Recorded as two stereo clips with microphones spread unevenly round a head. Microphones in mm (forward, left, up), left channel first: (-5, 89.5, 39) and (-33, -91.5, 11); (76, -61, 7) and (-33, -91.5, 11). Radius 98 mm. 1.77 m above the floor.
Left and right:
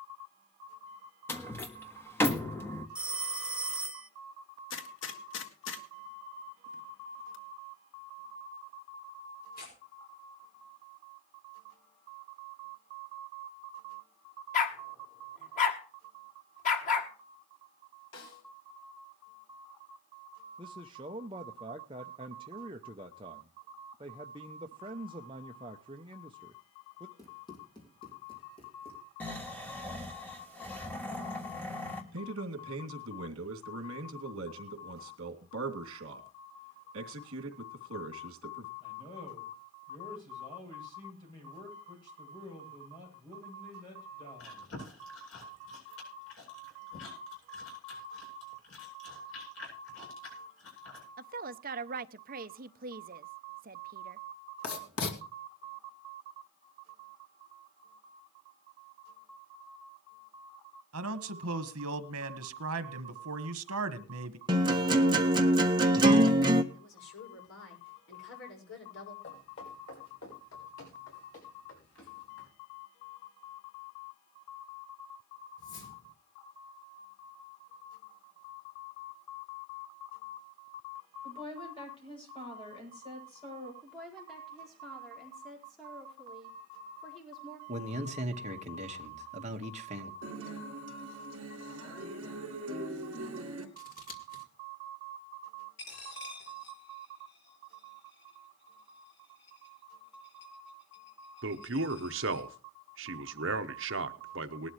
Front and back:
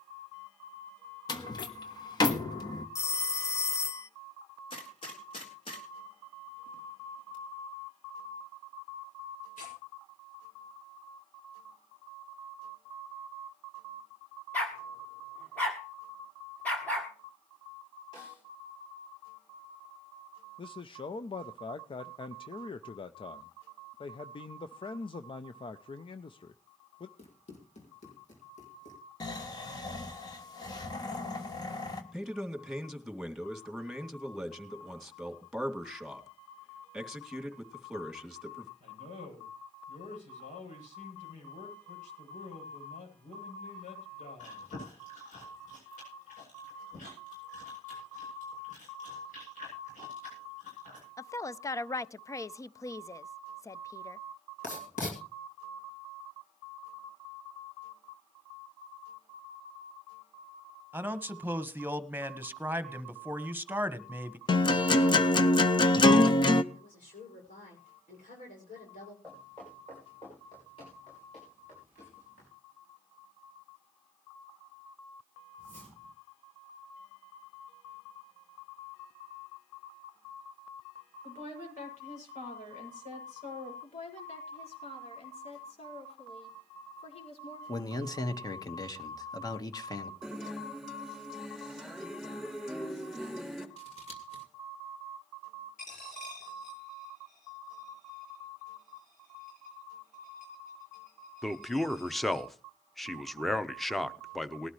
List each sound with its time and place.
1.3 s a door slam: 30° left, 1.1 m
3.0 s a phone ringing: straight ahead, 0.7 m
4.7 s a gunshot: 75° left, 1.8 m
9.6 s tearing paper: 35° left, 6.5 m
14.5 s a dog barking: 95° left, 1.7 m
18.1 s a snare drum: 85° left, 7.5 m
20.6 s a man speaking: 30° right, 0.6 m
27.2 s running footsteps: 15° left, 3.5 m; by 29.0 s 20° left, 5 m
29.2 s snoring: 20° left, 1.5 m
32.1 s a man speaking: 75° right, 2.5 m
38.8 s a man speaking: 10° left, 8.5 m
44.4 s chewing: 60° left, 8.5 m
51.2 s a woman speaking: 50° right, 0.6 m
54.6 s writing: 65° left, 2.5 m
60.9 s a man speaking: 90° right, 1.4 m
64.5 s a guitar: 30° right, 1.1 m
66.7 s a woman speaking: 60° left, 6 m
69.2 s footsteps: 100° left, 7 m; by 72.5 s 60° left, 7.5 m
75.6 s a whoosh: 95° left, 5 m
81.2 s a woman speaking: 15° left, 7.5 m
83.8 s a woman speaking: 10° right, 4.5 m
87.7 s a man speaking: 40° right, 1.6 m
90.2 s a guitar: 75° right, 3.5 m
93.8 s scissors: 55° left, 2 m
95.8 s a dropped coin: 50° left, 8.5 m
101.4 s a man speaking: 75° right, 1.0 m